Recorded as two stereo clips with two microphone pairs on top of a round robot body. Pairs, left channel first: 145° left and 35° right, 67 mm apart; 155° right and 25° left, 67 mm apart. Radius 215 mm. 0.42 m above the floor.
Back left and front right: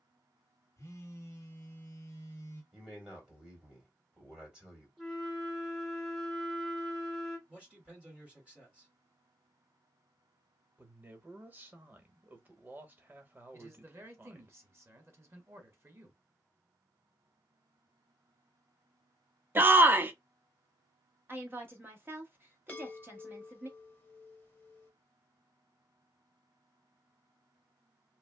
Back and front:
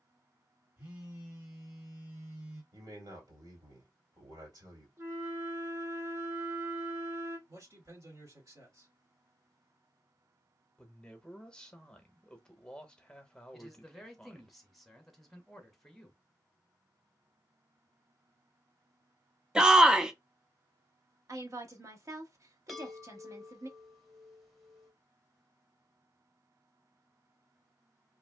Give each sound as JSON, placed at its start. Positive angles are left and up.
{"t": 0.8, "sound": "a phone buzzing", "azimuth_deg": 90, "distance_m": 0.7}
{"t": 2.7, "sound": "a man speaking", "azimuth_deg": 40, "distance_m": 1.8}
{"t": 5.0, "sound": "a flute", "azimuth_deg": 55, "distance_m": 1.3}
{"t": 7.5, "sound": "a man speaking", "azimuth_deg": 30, "distance_m": 2.0}
{"t": 10.8, "sound": "a man speaking", "azimuth_deg": -85, "distance_m": 1.2}
{"t": 13.5, "sound": "a man speaking", "azimuth_deg": -70, "distance_m": 1.3}
{"t": 19.6, "sound": "a shout", "azimuth_deg": -40, "distance_m": 0.8}
{"t": 21.3, "sound": "a woman speaking", "azimuth_deg": 10, "distance_m": 1.2}
{"t": 22.7, "sound": "a chime", "azimuth_deg": 120, "distance_m": 1.5}